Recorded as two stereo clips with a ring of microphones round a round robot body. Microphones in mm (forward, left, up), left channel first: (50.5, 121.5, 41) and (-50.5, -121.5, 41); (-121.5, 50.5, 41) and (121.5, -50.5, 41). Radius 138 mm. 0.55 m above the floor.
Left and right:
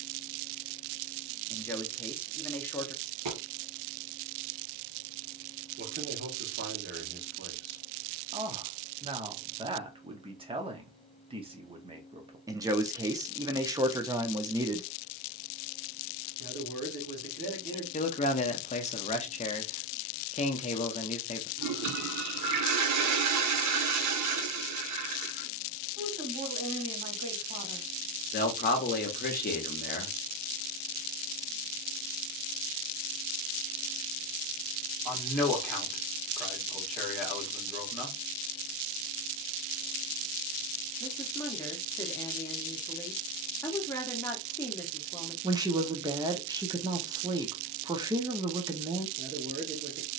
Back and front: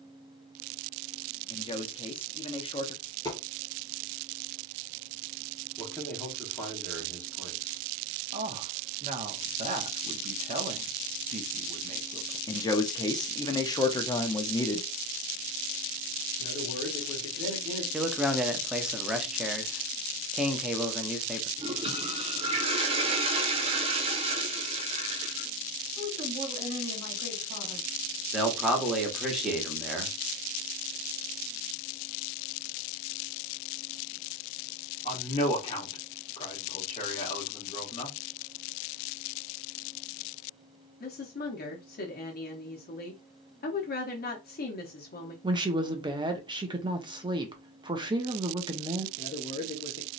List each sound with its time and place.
1.5 s a man speaking: 135° left, 0.7 m
3.0 s a dropped coin: 125° right, 2.0 m
5.8 s a man speaking: 120° right, 1.6 m
8.3 s a man speaking: 60° right, 0.9 m
12.5 s a man speaking: 160° right, 0.6 m
16.4 s a man speaking: 105° right, 2 m
17.9 s a man speaking: 60° left, 0.7 m
21.6 s a toilet flushing: 90° right, 0.6 m
26.0 s a woman speaking: 55° right, 2 m
28.3 s a man speaking: 65° left, 1.0 m
35.0 s a man speaking: 155° left, 1.3 m
41.0 s a woman speaking: 140° left, 0.8 m
45.4 s a woman speaking: 65° right, 0.7 m
49.2 s a man speaking: 155° right, 1.0 m